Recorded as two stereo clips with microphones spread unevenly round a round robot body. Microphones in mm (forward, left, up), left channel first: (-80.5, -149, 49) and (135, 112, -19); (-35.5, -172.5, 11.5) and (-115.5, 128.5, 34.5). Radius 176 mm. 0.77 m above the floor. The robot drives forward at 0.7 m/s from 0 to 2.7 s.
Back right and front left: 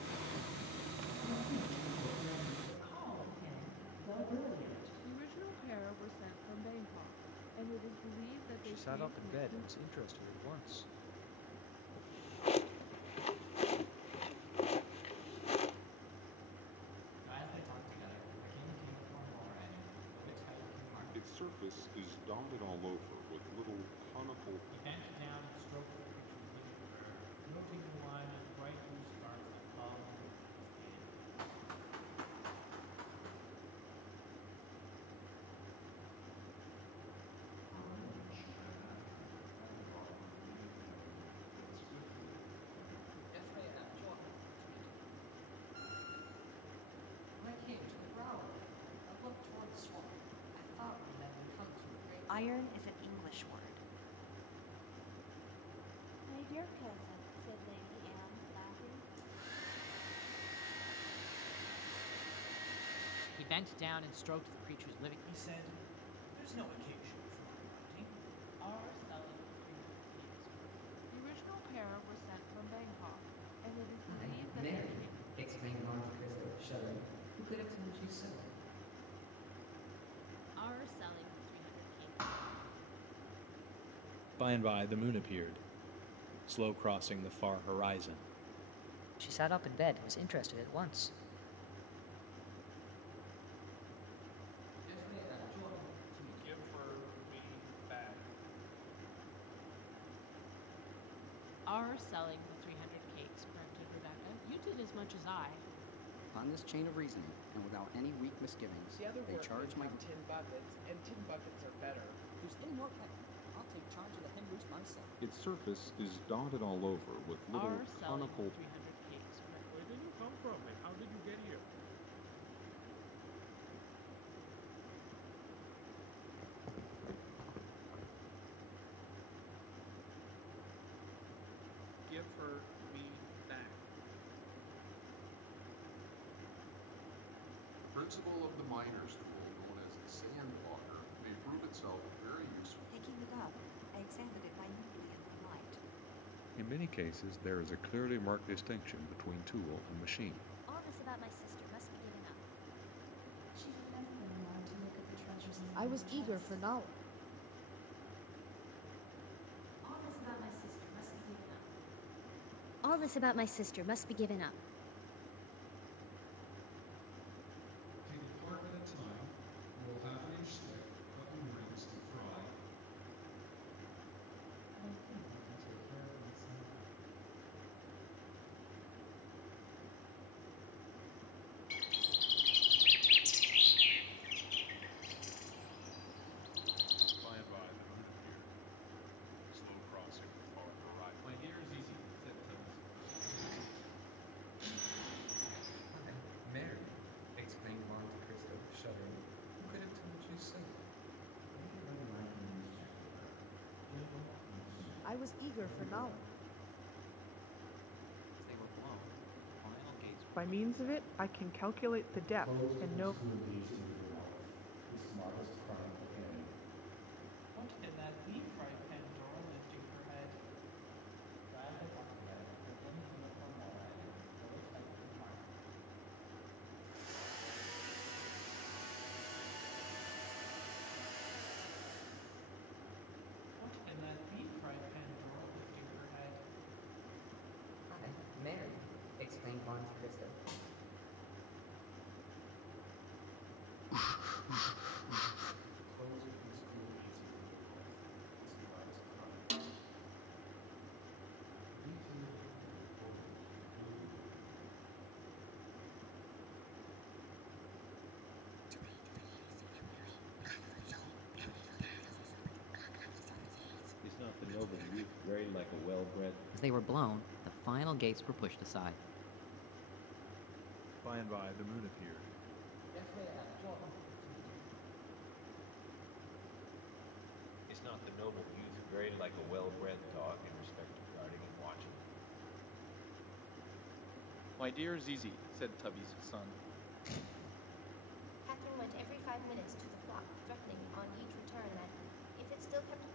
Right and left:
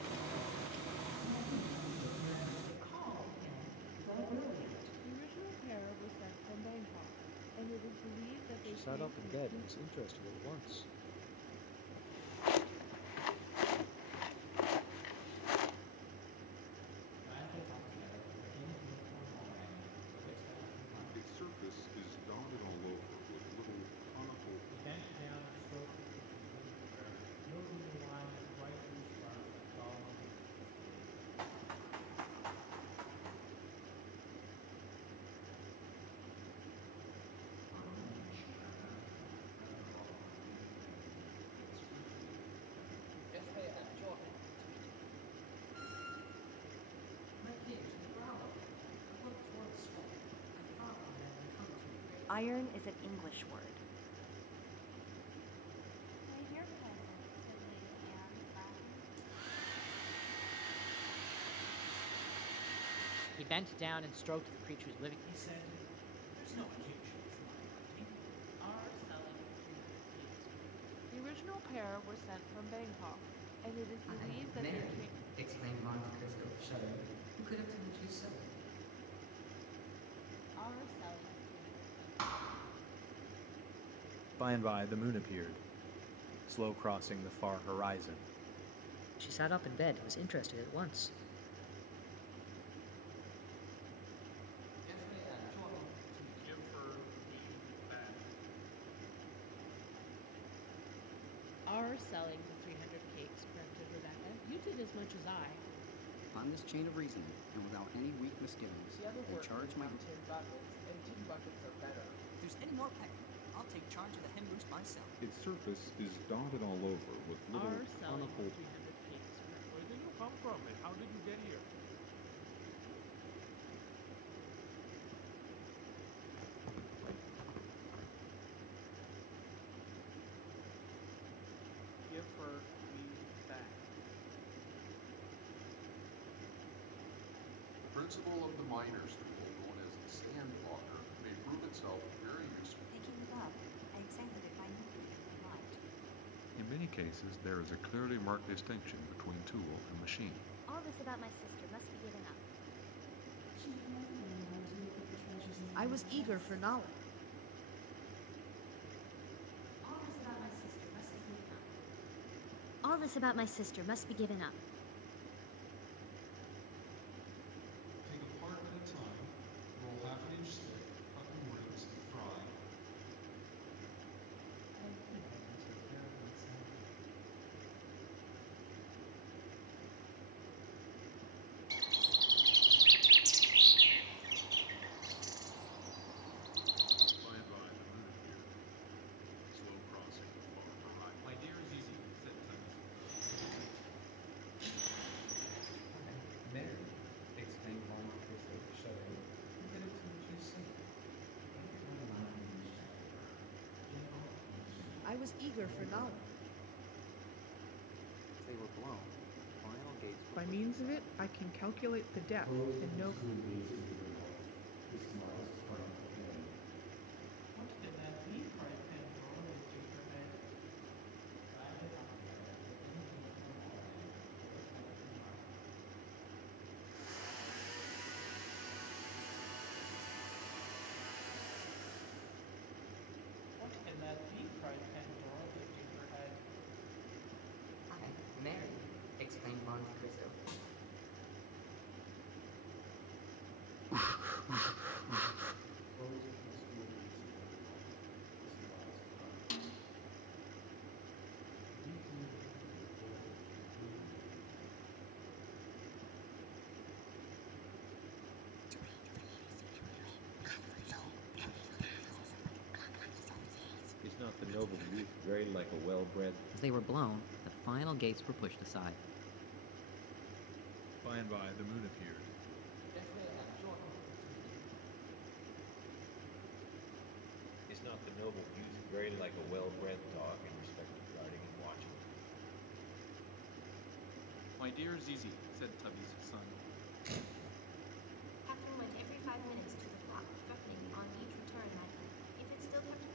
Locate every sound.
1.2 s a woman speaking: 140° left, 9.5 m; by 2.5 s 145° left, 10 m
2.6 s a woman speaking: 135° left, 7 m
5.0 s a woman speaking: 80° right, 0.7 m
8.6 s a man speaking: 140° right, 0.6 m
12.0 s a drawer: 65° right, 0.5 m
17.2 s a man speaking: 30° left, 6.5 m
21.1 s a man speaking: 15° right, 1.4 m
24.7 s a man speaking: 25° left, 4.5 m
31.4 s running footsteps: 105° left, 3.5 m; by 33.4 s 115° left, 4.5 m
37.7 s a man speaking: 150° left, 7.5 m
43.3 s a man speaking: 170° left, 5 m
45.7 s a squeak: 55° left, 9.5 m
47.4 s a man speaking: 45° left, 6.5 m
52.3 s a woman speaking: 155° right, 1.7 m
56.3 s a woman speaking: 50° right, 2.5 m
59.2 s a hair dryer: 135° left, 3.5 m
63.4 s a man speaking: 155° right, 0.5 m
65.3 s a man speaking: 70° left, 4 m
68.6 s a woman speaking: 150° left, 4 m
71.1 s a woman speaking: 160° right, 1.1 m
74.1 s a man speaking: 125° left, 9 m
80.6 s a woman speaking: 5° left, 1.0 m
82.2 s a thud: 135° left, 3.5 m
84.4 s a man speaking: 20° left, 0.6 m
89.2 s a man speaking: 115° right, 0.9 m
94.9 s a man speaking: 105° left, 8.5 m
96.4 s a man speaking: 115° right, 4.5 m
101.7 s a woman speaking: 110° right, 1.1 m
106.3 s a man speaking: 95° right, 1.0 m
109.0 s a woman speaking: 5° right, 1.2 m
112.3 s a man speaking: 125° left, 1.0 m
115.2 s a man speaking: 45° right, 0.7 m
117.5 s a woman speaking: 105° right, 0.6 m
119.7 s a man speaking: 85° left, 0.8 m
126.4 s footsteps: 130° left, 2.5 m; by 128.3 s 140° left, 4 m
132.1 s a man speaking: 5° left, 1.3 m
137.8 s a man speaking: 80° left, 2.5 m
142.9 s a woman speaking: 90° right, 2 m
146.6 s a man speaking: 60° right, 0.7 m
150.7 s a woman speaking: 160° right, 1.1 m
153.6 s a woman speaking: 35° left, 7.5 m
155.8 s a woman speaking: 100° left, 0.7 m
159.8 s a woman speaking: 85° left, 9.5 m
162.8 s a woman speaking: 60° right, 0.6 m
168.1 s a man speaking: 115° left, 6 m
174.8 s a woman speaking: 125° left, 4.5 m
181.7 s a bird: 175° left, 0.9 m
187.2 s a man speaking: 115° right, 2.5 m
191.2 s a man speaking: 140° left, 7 m
192.9 s dishes clattering: 110° left, 8 m
195.9 s a man speaking: 5° right, 4 m
201.5 s a man speaking: 130° left, 7 m
205.0 s a woman speaking: 130° left, 0.7 m
208.4 s a man speaking: 155° right, 1.6 m
210.4 s a woman speaking: 35° right, 0.6 m
212.1 s a man speaking: 50° left, 6 m
217.6 s a woman speaking: 50° left, 6.5 m
221.5 s a man speaking: 60° left, 5.5 m
226.8 s a blender: 70° left, 9.5 m
233.6 s a woman speaking: 95° left, 5.5 m
237.9 s a man speaking: 130° left, 4.5 m
240.5 s a snare drum: 110° right, 3.5 m
243.9 s breathing: 170° right, 1.3 m
245.6 s a man speaking: 25° left, 9.5 m
249.5 s a snare drum: 10° right, 2 m
251.7 s a man speaking: 40° left, 8 m
258.7 s whispering: 85° left, 0.5 m
264.0 s a man speaking: 160° left, 1.2 m
266.5 s a man speaking: 90° right, 0.5 m
271.0 s a man speaking: 100° left, 0.7 m
272.9 s a man speaking: 145° left, 5 m
277.7 s a man speaking: 135° right, 3.5 m
284.6 s a man speaking: 40° right, 0.9 m
287.1 s a camera shutter: 165° left, 1.5 m
288.5 s a woman speaking: 115° right, 4 m